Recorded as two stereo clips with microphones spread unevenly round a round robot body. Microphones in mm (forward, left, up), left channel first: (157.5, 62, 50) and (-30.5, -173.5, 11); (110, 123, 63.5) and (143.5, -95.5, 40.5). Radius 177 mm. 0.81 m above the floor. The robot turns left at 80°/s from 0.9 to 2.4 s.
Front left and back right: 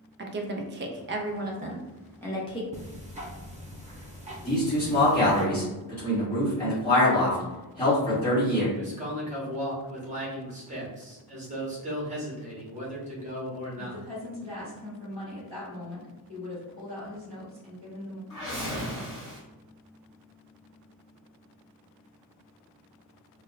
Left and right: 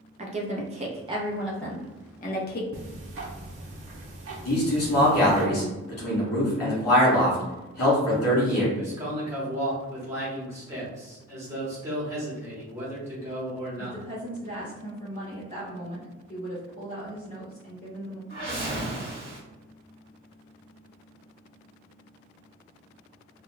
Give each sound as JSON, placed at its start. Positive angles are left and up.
{"t": 0.2, "sound": "a woman speaking", "azimuth_deg": -115, "distance_m": 0.5}
{"t": 2.7, "sound": "ticking", "azimuth_deg": -55, "distance_m": 0.8}
{"t": 4.5, "sound": "a man speaking", "azimuth_deg": 130, "distance_m": 1.9}
{"t": 8.8, "sound": "a man speaking", "azimuth_deg": -135, "distance_m": 1.0}
{"t": 13.8, "sound": "a woman speaking", "azimuth_deg": 160, "distance_m": 1.9}
{"t": 18.3, "sound": "a whoosh", "azimuth_deg": -45, "distance_m": 1.7}